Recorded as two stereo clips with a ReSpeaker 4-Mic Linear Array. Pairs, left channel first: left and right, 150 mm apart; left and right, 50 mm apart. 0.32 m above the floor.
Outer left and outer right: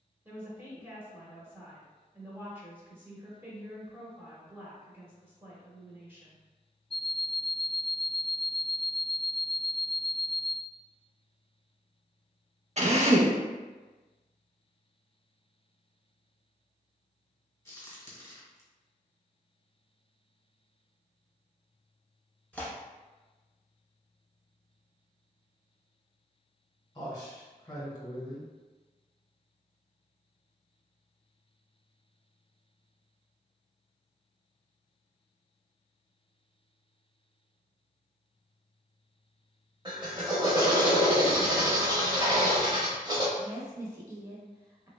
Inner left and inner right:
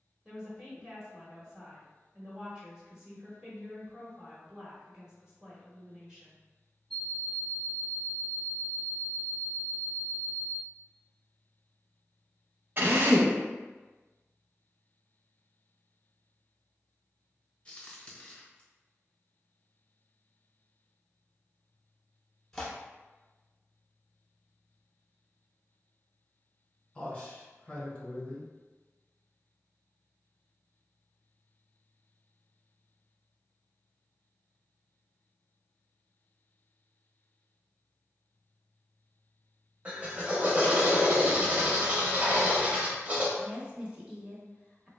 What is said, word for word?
There was a faint gaslight outside, and the watchers could see her figure and profile black against the slight illumination. Hush, cried Gourley. Yes, Missy Edith.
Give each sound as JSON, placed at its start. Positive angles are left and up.
{"t": 0.2, "sound": "a woman speaking", "side_deg": -15, "distance_m": 1.3}
{"t": 6.9, "sound": "an alarm clock", "side_deg": 0, "distance_m": 0.7}
{"t": 12.8, "sound": "a drill", "side_deg": -45, "distance_m": 0.6}
{"t": 17.6, "sound": "a crack", "side_deg": 20, "distance_m": 1.1}
{"t": 22.5, "sound": "tearing paper", "side_deg": 10, "distance_m": 1.3}
{"t": 26.9, "sound": "a man speaking", "side_deg": 25, "distance_m": 1.2}
{"t": 39.9, "sound": "a drill", "side_deg": -30, "distance_m": 0.8}
{"t": 43.4, "sound": "a woman speaking", "side_deg": -20, "distance_m": 0.8}